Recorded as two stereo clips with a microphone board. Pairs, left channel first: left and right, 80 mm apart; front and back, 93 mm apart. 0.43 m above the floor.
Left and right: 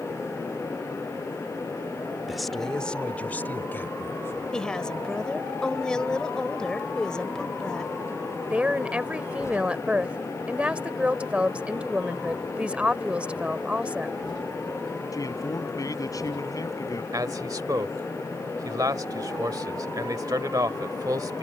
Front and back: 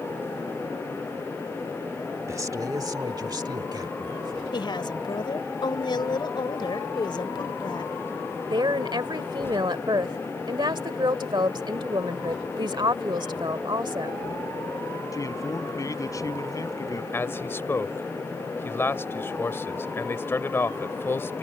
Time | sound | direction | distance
2.3 | a man speaking | 175° right | ?
4.5 | a woman speaking | 15° left | ?
8.5 | a woman speaking | 160° right | ?
15.1 | a man speaking | 50° left | ?
17.1 | a man speaking | 60° right | ?